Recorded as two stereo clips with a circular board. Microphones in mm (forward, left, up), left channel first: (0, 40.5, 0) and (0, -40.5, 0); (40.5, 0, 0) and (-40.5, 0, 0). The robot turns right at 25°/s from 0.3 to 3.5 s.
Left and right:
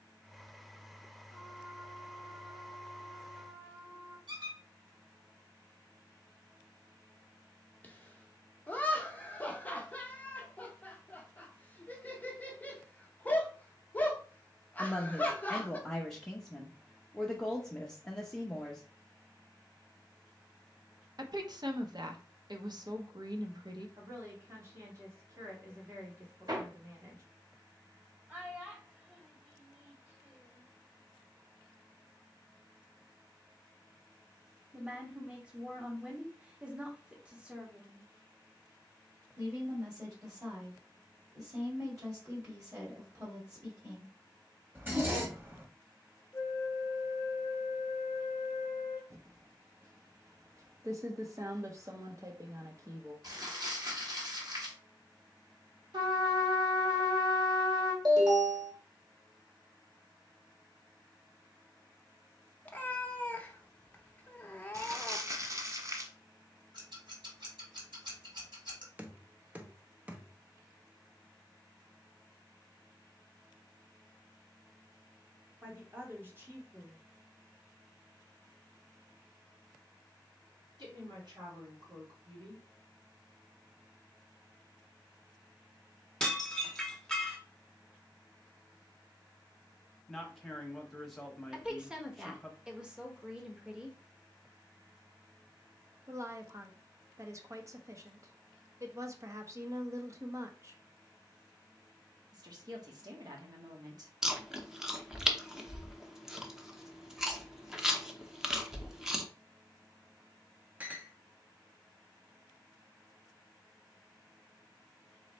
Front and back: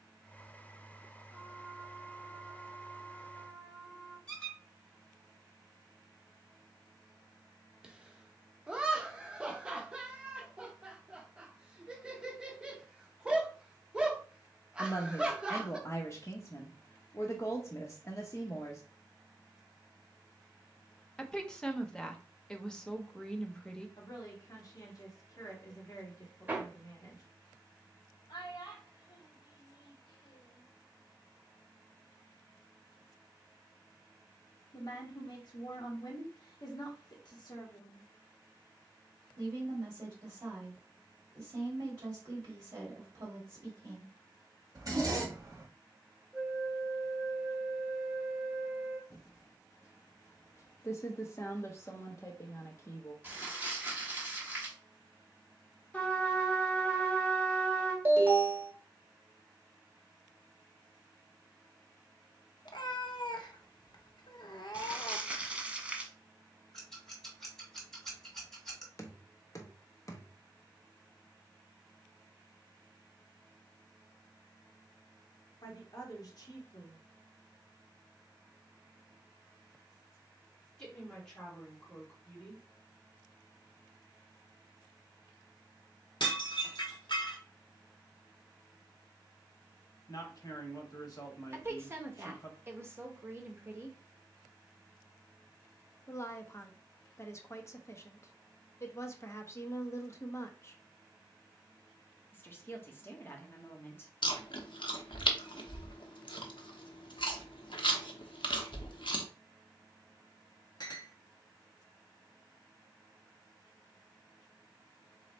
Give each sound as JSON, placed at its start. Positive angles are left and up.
{"t": 1.3, "sound": "a trumpet", "azimuth_deg": -135, "distance_m": 2.5}
{"t": 4.3, "sound": "a squeak", "azimuth_deg": -75, "distance_m": 2.5}
{"t": 7.8, "sound": "laughter", "azimuth_deg": 120, "distance_m": 0.8}
{"t": 14.8, "sound": "a woman speaking", "azimuth_deg": 15, "distance_m": 0.7}
{"t": 21.2, "sound": "a woman speaking", "azimuth_deg": -80, "distance_m": 0.7}
{"t": 24.0, "sound": "a woman speaking", "azimuth_deg": -40, "distance_m": 1.6}
{"t": 26.5, "sound": "hammering", "azimuth_deg": -115, "distance_m": 1.1}
{"t": 28.3, "sound": "a child speaking", "azimuth_deg": -20, "distance_m": 1.6}
{"t": 34.7, "sound": "a woman speaking", "azimuth_deg": -15, "distance_m": 1.1}
{"t": 39.4, "sound": "a woman speaking", "azimuth_deg": -135, "distance_m": 1.4}
{"t": 44.8, "sound": "a zipper", "azimuth_deg": -150, "distance_m": 1.2}
{"t": 46.3, "sound": "a flute", "azimuth_deg": 115, "distance_m": 1.0}
{"t": 49.1, "sound": "typing on a keyboard", "azimuth_deg": -50, "distance_m": 0.7}
{"t": 53.2, "sound": "crumpling", "azimuth_deg": -115, "distance_m": 1.6}
{"t": 55.9, "sound": "a trumpet", "azimuth_deg": -70, "distance_m": 1.0}
{"t": 58.0, "sound": "an alarm", "azimuth_deg": -120, "distance_m": 1.9}
{"t": 62.6, "sound": "a cat meowing", "azimuth_deg": 20, "distance_m": 0.6}
{"t": 64.7, "sound": "crumpling", "azimuth_deg": -115, "distance_m": 0.9}
{"t": 66.7, "sound": "scissors", "azimuth_deg": -85, "distance_m": 2.5}
{"t": 69.0, "sound": "knocking", "azimuth_deg": -25, "distance_m": 0.7}
{"t": 75.6, "sound": "a woman speaking", "azimuth_deg": -30, "distance_m": 1.4}
{"t": 80.8, "sound": "a woman speaking", "azimuth_deg": -85, "distance_m": 2.5}
{"t": 86.2, "sound": "dishes clattering", "azimuth_deg": 5, "distance_m": 1.3}
{"t": 90.1, "sound": "a man speaking", "azimuth_deg": 5, "distance_m": 1.4}
{"t": 91.5, "sound": "a woman speaking", "azimuth_deg": -160, "distance_m": 1.0}
{"t": 96.1, "sound": "a woman speaking", "azimuth_deg": -45, "distance_m": 0.7}
{"t": 102.3, "sound": "a woman speaking", "azimuth_deg": -60, "distance_m": 1.1}
{"t": 104.2, "sound": "chewing", "azimuth_deg": -5, "distance_m": 0.7}
{"t": 110.8, "sound": "a clink", "azimuth_deg": -20, "distance_m": 0.7}